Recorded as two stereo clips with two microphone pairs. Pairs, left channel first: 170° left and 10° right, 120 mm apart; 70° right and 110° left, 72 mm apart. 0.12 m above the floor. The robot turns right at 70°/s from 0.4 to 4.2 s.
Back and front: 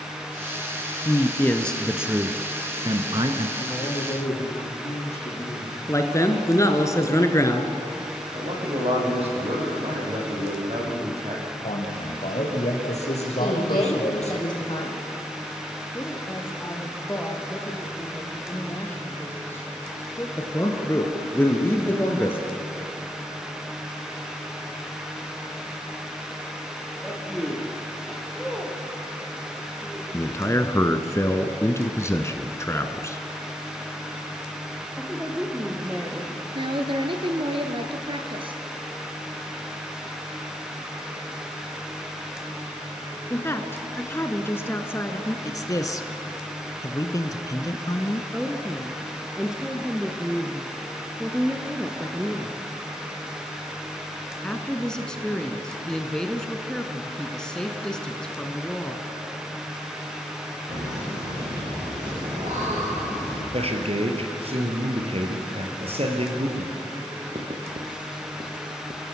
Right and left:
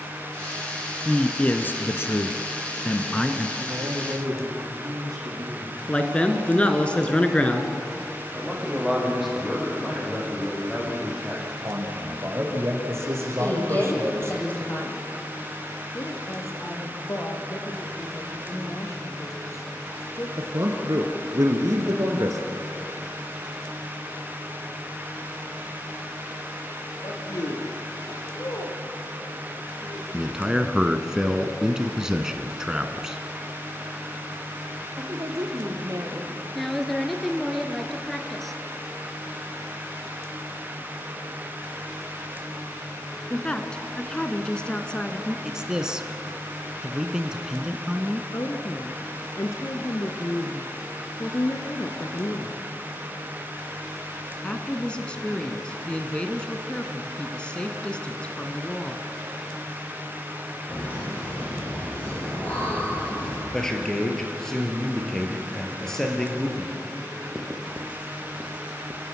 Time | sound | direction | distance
1.1 | a man speaking | 150° right | 1.3 m
3.6 | a man speaking | 95° left | 6 m
5.9 | a man speaking | 135° right | 2 m
8.3 | a man speaking | 20° left | 6.5 m
11.6 | a man speaking | 155° left | 4.5 m
13.4 | a woman speaking | 140° right | 5 m
15.9 | a woman speaking | 115° right | 4 m
20.4 | a man speaking | 105° left | 2.5 m
27.0 | a man speaking | 100° right | 4 m
30.1 | a man speaking | straight behind | 1.2 m
35.0 | a woman speaking | 70° left | 3.5 m
36.5 | a woman speaking | 15° left | 1.8 m
43.3 | a woman speaking | 135° right | 1.3 m
45.5 | a man speaking | straight behind | 1.1 m
48.3 | a woman speaking | 90° right | 1.5 m
54.4 | a woman speaking | 110° right | 1.5 m
60.7 | laughter | 10° right | 10 m
63.5 | a man speaking | 10° left | 3.5 m
67.3 | writing | 35° left | 2.5 m